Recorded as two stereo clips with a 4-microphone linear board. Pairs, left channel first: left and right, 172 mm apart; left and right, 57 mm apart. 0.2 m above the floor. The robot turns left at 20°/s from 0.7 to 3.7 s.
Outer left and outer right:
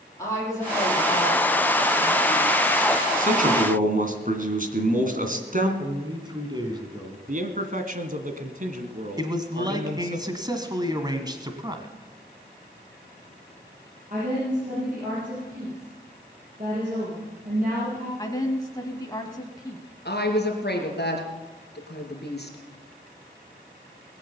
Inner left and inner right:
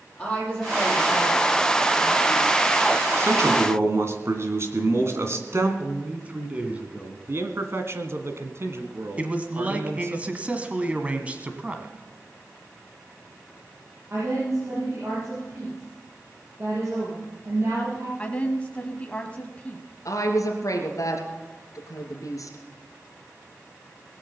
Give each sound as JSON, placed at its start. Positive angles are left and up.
{"t": 0.2, "sound": "a woman speaking", "azimuth_deg": 15, "distance_m": 7.5}
{"t": 3.2, "sound": "a man speaking", "side_deg": -50, "distance_m": 2.5}
{"t": 5.8, "sound": "a man speaking", "side_deg": -25, "distance_m": 1.9}
{"t": 7.3, "sound": "a man speaking", "side_deg": -50, "distance_m": 1.5}
{"t": 9.2, "sound": "a man speaking", "side_deg": -25, "distance_m": 1.5}
{"t": 14.1, "sound": "a woman speaking", "side_deg": -50, "distance_m": 7.0}
{"t": 18.2, "sound": "a woman speaking", "side_deg": 20, "distance_m": 1.2}
{"t": 20.1, "sound": "a woman speaking", "side_deg": 65, "distance_m": 3.0}